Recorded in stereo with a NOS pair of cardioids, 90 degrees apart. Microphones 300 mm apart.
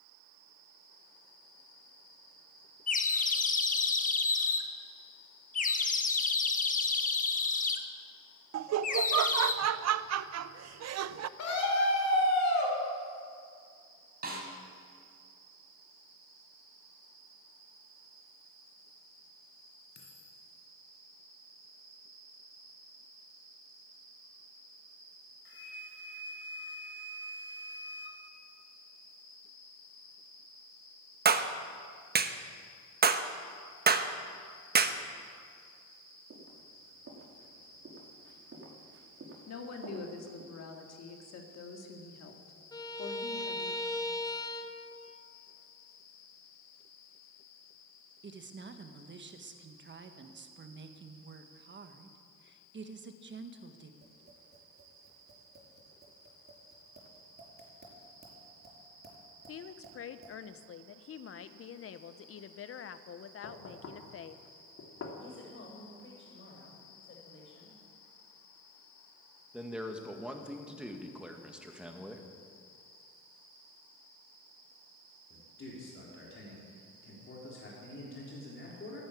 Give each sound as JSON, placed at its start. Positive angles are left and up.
{"t": 2.9, "sound": "a bird", "azimuth_deg": 25, "distance_m": 1.3}
{"t": 8.5, "sound": "laughter", "azimuth_deg": -60, "distance_m": 0.8}
{"t": 11.4, "sound": "a scream", "azimuth_deg": 65, "distance_m": 5.5}
{"t": 14.2, "sound": "a snare drum", "azimuth_deg": -30, "distance_m": 3.5}
{"t": 19.9, "sound": "a dropped coin", "azimuth_deg": 60, "distance_m": 4.0}
{"t": 25.4, "sound": "a flute", "azimuth_deg": 40, "distance_m": 2.5}
{"t": 31.2, "sound": "a clap", "azimuth_deg": -35, "distance_m": 1.0}
{"t": 36.3, "sound": "footsteps", "azimuth_deg": -45, "distance_m": 5.5}
{"t": 39.5, "sound": "a woman speaking", "azimuth_deg": 60, "distance_m": 2.5}
{"t": 42.7, "sound": "a violin", "azimuth_deg": 10, "distance_m": 1.1}
{"t": 48.2, "sound": "a woman speaking", "azimuth_deg": -40, "distance_m": 1.5}
{"t": 54.0, "sound": "tapping", "azimuth_deg": -35, "distance_m": 5.5}
{"t": 59.5, "sound": "a woman speaking", "azimuth_deg": 50, "distance_m": 0.9}
{"t": 63.4, "sound": "knocking", "azimuth_deg": 55, "distance_m": 2.5}
{"t": 65.2, "sound": "a woman speaking", "azimuth_deg": 40, "distance_m": 7.0}
{"t": 69.5, "sound": "a man speaking", "azimuth_deg": -5, "distance_m": 2.0}
{"t": 75.3, "sound": "a man speaking", "azimuth_deg": 40, "distance_m": 3.5}